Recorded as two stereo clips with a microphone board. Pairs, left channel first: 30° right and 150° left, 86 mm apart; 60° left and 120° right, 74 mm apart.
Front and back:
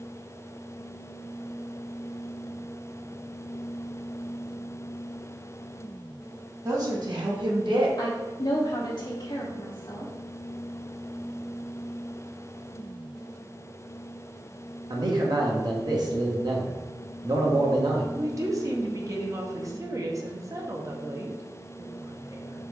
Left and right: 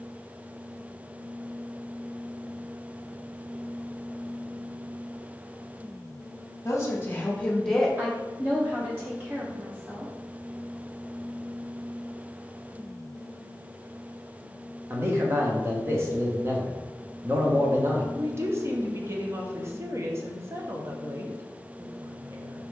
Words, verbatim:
Those are to help him dig. I know how to take care of myself. A meeker man than this lived never, nor a more benign. We do seem to be getting awfully serious and settled of late.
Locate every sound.
6.7 s a woman speaking: 105° left, 1.1 m; by 7.9 s 145° left, 1.1 m
8.0 s a woman speaking: 60° right, 0.7 m
14.9 s a man speaking: 175° right, 1.0 m
18.1 s a woman speaking: 165° right, 0.8 m